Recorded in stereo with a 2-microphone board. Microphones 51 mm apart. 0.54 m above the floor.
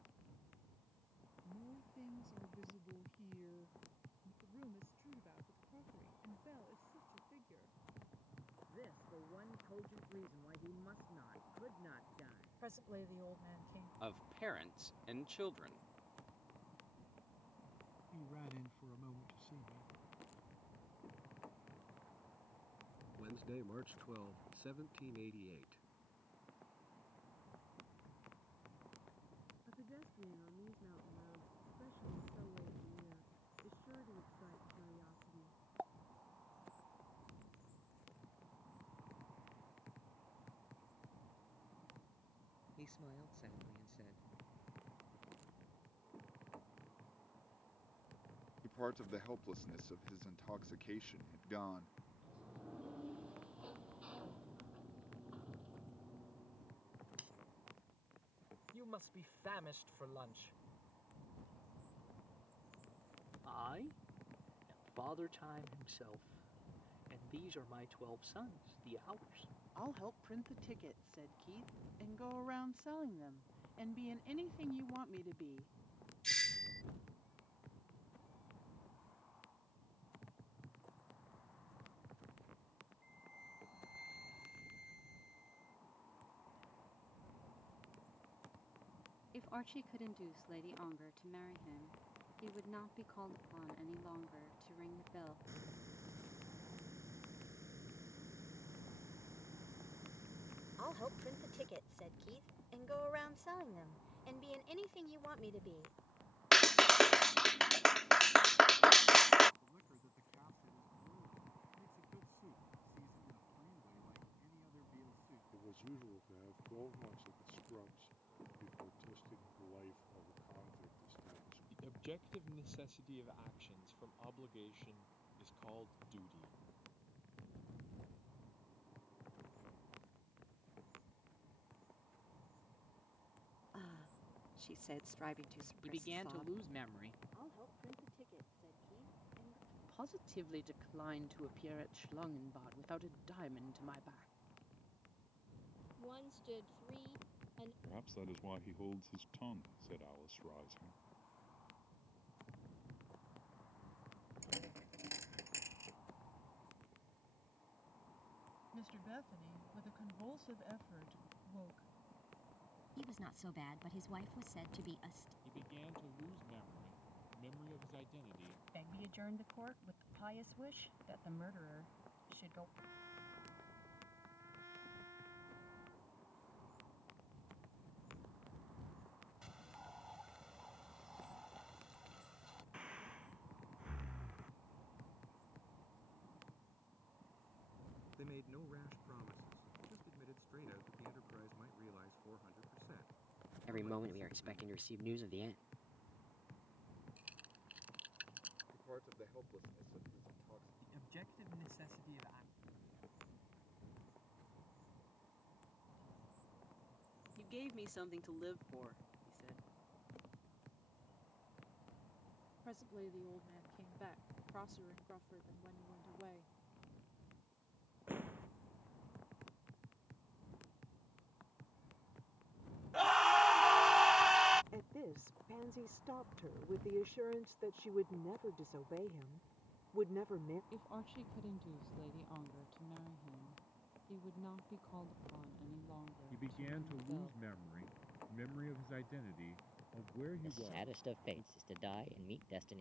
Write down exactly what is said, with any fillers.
More things are visible here. The room is strewed about with crockery, and Belle is such a figure. This the one cogent reason why we must not, could not die. Presently the old man came. Of parents and children. He ran in for a moment to see me. Wednesday, March twelfth, seventeen eighty-eight. A pedestrian on these mountain roads, especially so late in the year, is sure to excite curiosity. He smiled sadly and said, A part of the helplessness of his intoxication had gone. You must be famished for lunch. I am Father Time himself, and these are my twelve sons, the hours. I'll help print the tickets, said Keith, and go around selling them, and be in anything you want me to be. If Archie could induce Lady Ongar to marry him, he would not be called upon any longer to ring the bell. I'll help print the tickets, said Keith, and go around selling them, and be in anything you want me to be. The liquor that the cows had is boiling. Makes a good soup, seasoned in a plain way like any other veal soup. It was usual to have twelve months at the Scrubs before testing the life of a convict establishment. The objective necessity of actions from obligation is called duty. Ah, she said, striving to suppress. He began to lose memory. I'll help print the ticket, said Keith, and positively declined to appear at Schlangenbad without a diamond to my back. One stood free, and perhaps that is why he holds his tongue, said Alice, rising. Mister Bethany, with a convulsive effort, woke. He was not so bad, but his wife was said to be a st- He began to lose memory, memory of his identity. Begbie adjourned the court with the pious wish that the murderer should go. They made no rash promises, just admitted straight out that the Enterprise might realize four hundred percent. Every moment we are expecting to receive news of the end. A part of the helplessness of his intoxication. The objective necessity of act. You gave me something to live for, he said. Presently the old man came back, crosser and gruffer than when he went away. At this, Pansy stopped her with the assurance that she would never disobey him, would never marry. If Archie could induce Lady Ongar to marry him, he would not be called upon any longer. He began to, to lose memory, memory of his identity, of where he was. The saddest of fates is to die and meet destiny.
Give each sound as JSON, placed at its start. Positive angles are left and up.
{"t": 1.4, "sound": "a woman speaking", "side_deg": -10}
{"t": 4.4, "sound": "a woman speaking", "side_deg": -55}
{"t": 8.7, "sound": "a woman speaking", "side_deg": -35}
{"t": 12.6, "sound": "a woman speaking", "side_deg": -65}
{"t": 14.0, "sound": "a man speaking", "side_deg": -15}
{"t": 18.1, "sound": "a man speaking", "side_deg": 20}
{"t": 23.2, "sound": "a man speaking", "side_deg": -30}
{"t": 29.7, "sound": "a woman speaking", "side_deg": -50}
{"t": 35.8, "sound": "a pop", "side_deg": -30}
{"t": 42.8, "sound": "a man speaking", "side_deg": 10}
{"t": 48.6, "sound": "a man speaking", "side_deg": 20}
{"t": 52.2, "sound": "a sliding door", "side_deg": -25}
{"t": 57.2, "sound": "scissors", "side_deg": -30}
{"t": 58.7, "sound": "a man speaking", "side_deg": -45}
{"t": 63.5, "sound": "a man speaking", "side_deg": -30}
{"t": 69.8, "sound": "a woman speaking", "side_deg": -20}
{"t": 76.2, "sound": "a doorbell", "side_deg": 10}
{"t": 83.0, "sound": "a flute", "side_deg": -15}
{"t": 89.3, "sound": "a woman speaking", "side_deg": 15}
{"t": 95.5, "sound": "a hiss", "side_deg": -80}
{"t": 100.8, "sound": "a woman speaking", "side_deg": -5}
{"t": 106.5, "sound": "a clap", "side_deg": 5}
{"t": 109.6, "sound": "a man speaking", "side_deg": -50}
{"t": 115.5, "sound": "a man speaking", "side_deg": 30}
{"t": 121.7, "sound": "a man speaking", "side_deg": -10}
{"t": 133.7, "sound": "a woman speaking", "side_deg": 20}
{"t": 135.8, "sound": "a man speaking", "side_deg": 25}
{"t": 137.3, "sound": "a woman speaking", "side_deg": -25}
{"t": 139.7, "sound": "a woman speaking", "side_deg": -15}
{"t": 146.0, "sound": "a woman speaking", "side_deg": -5}
{"t": 147.8, "sound": "a man speaking", "side_deg": 20}
{"t": 154.4, "sound": "a dropped coin", "side_deg": -75}
{"t": 158.7, "sound": "a woman speaking", "side_deg": -15}
{"t": 163.0, "sound": "a woman speaking", "side_deg": -5}
{"t": 165.4, "sound": "a man speaking", "side_deg": 0}
{"t": 168.7, "sound": "a woman speaking", "side_deg": -45}
{"t": 172.8, "sound": "a trumpet", "side_deg": -85}
{"t": 179.4, "sound": "a bird", "side_deg": -10}
{"t": 182.7, "sound": "breathing", "side_deg": -20}
{"t": 188.2, "sound": "a man speaking", "side_deg": -55}
{"t": 193.7, "sound": "a man speaking", "side_deg": -35}
{"t": 197.2, "sound": "a crack", "side_deg": -30}
{"t": 198.7, "sound": "a man speaking", "side_deg": -35}
{"t": 200.8, "sound": "a man speaking", "side_deg": -55}
{"t": 207.4, "sound": "a woman speaking", "side_deg": 0}
{"t": 212.7, "sound": "a woman speaking", "side_deg": 0}
{"t": 218.1, "sound": "an explosion", "side_deg": -40}
{"t": 222.9, "sound": "a scream", "side_deg": -10}
{"t": 224.7, "sound": "a woman speaking", "side_deg": -60}
{"t": 230.7, "sound": "a woman speaking", "side_deg": 10}
{"t": 236.3, "sound": "a man speaking", "side_deg": 20}
{"t": 240.4, "sound": "a man speaking", "side_deg": -20}